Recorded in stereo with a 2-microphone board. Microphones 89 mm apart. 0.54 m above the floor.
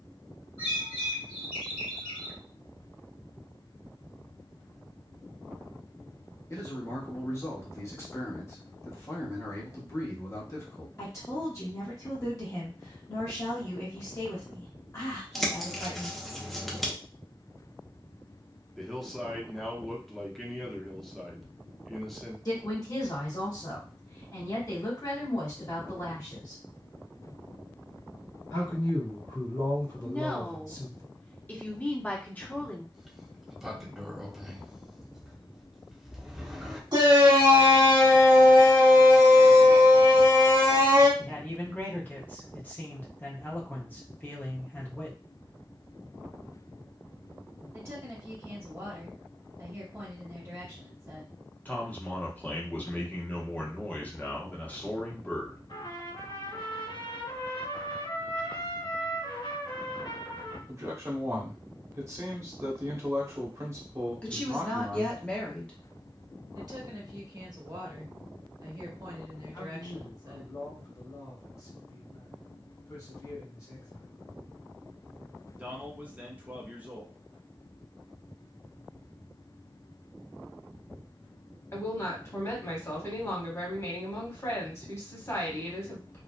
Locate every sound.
0.6 s a bird: 90° left, 1.0 m
6.5 s a man speaking: 35° left (ahead or behind), 1.0 m
11.0 s a woman speaking: 35° left (ahead or behind), 0.8 m
15.3 s a bird: centre (ahead or behind), 0.6 m
18.8 s a man speaking: centre (ahead or behind), 0.7 m
22.4 s a woman speaking: 45° left (ahead or behind), 1.5 m
28.5 s a man speaking: 40° left (ahead or behind), 1.8 m
30.0 s a woman speaking: 20° left (ahead or behind), 0.8 m
32.9 s a sliding door: 5° right (ahead or behind), 0.5 m
36.9 s a shout: 45° right (ahead or behind), 1.3 m
41.2 s a man speaking: 20° left (ahead or behind), 0.8 m
47.7 s a woman speaking: 30° right (ahead or behind), 0.8 m
51.6 s a man speaking: 20° left (ahead or behind), 0.8 m
55.7 s a trumpet: 65° left (ahead or behind), 1.4 m
60.7 s a man speaking: 35° right (ahead or behind), 1.0 m
64.2 s a woman speaking: 15° left (ahead or behind), 0.8 m
66.5 s a woman speaking: 45° right (ahead or behind), 1.0 m
69.5 s a man speaking: 35° left (ahead or behind), 1.2 m
75.6 s a man speaking: 20° right (ahead or behind), 0.6 m
81.7 s a woman speaking: 35° left (ahead or behind), 1.2 m